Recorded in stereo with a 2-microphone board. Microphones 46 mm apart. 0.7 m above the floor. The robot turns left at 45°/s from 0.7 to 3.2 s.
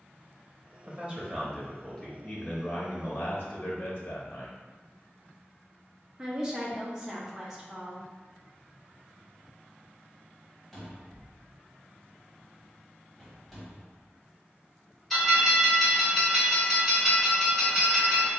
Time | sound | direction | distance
0.8 | a man speaking | 150° right | 0.8 m
6.2 | a woman speaking | 15° right (ahead or behind) | 1.0 m
10.7 | a cupboard door | 5° left (ahead or behind) | 1.4 m
15.1 | a bell | 10° left (ahead or behind) | 1.6 m